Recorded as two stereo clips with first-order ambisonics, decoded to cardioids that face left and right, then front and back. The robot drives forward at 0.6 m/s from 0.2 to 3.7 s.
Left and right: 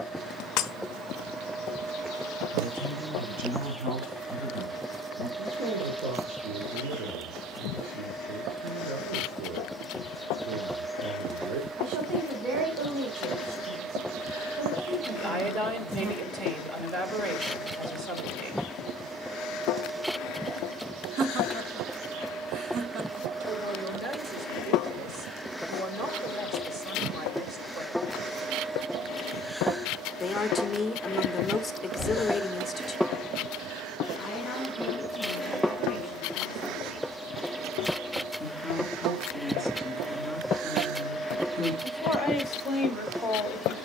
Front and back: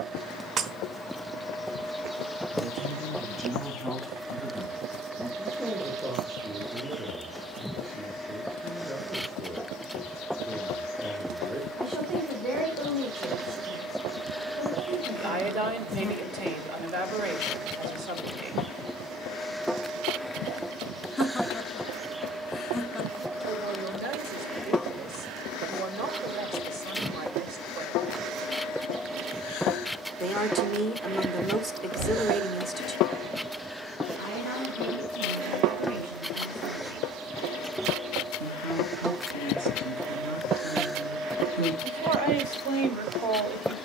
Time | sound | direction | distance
0.6 | breaking glass | 120° left | 0.8 m
2.5 | a man speaking | 105° right | 3 m
5.4 | a man speaking | 105° right | 2 m
11.8 | a woman speaking | 120° right | 2.0 m
15.1 | a woman speaking | 145° right | 1.8 m
21.2 | laughter | 90° right | 1.0 m
23.4 | a man speaking | 150° right | 1.8 m
30.2 | a woman speaking | 140° left | 0.7 m
32.0 | knocking | 170° left | 2.5 m
34.1 | a woman speaking | 160° left | 3.5 m
38.4 | a woman speaking | 165° left | 4.5 m
41.8 | a woman speaking | 175° left | 2 m